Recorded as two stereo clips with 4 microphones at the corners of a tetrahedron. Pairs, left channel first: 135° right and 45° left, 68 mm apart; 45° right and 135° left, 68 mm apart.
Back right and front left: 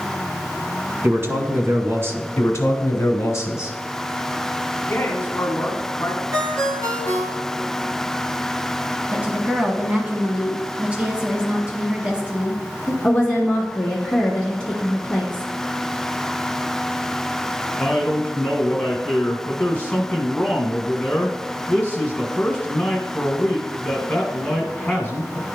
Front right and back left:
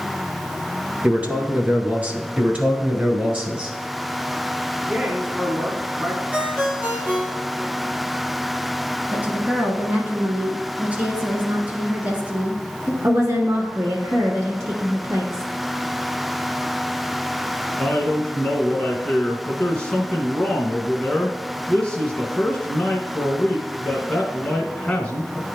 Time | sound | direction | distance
1.0 | a man speaking | 75° left | 1.4 m
2.4 | a man speaking | 160° right | 1.4 m
4.9 | a man speaking | 150° right | 1.8 m
6.3 | a ringtone | 70° left | 2.5 m
9.1 | a woman speaking | 95° left | 1.3 m
13.0 | a woman speaking | 140° left | 1.5 m
17.8 | a man speaking | 95° right | 1.8 m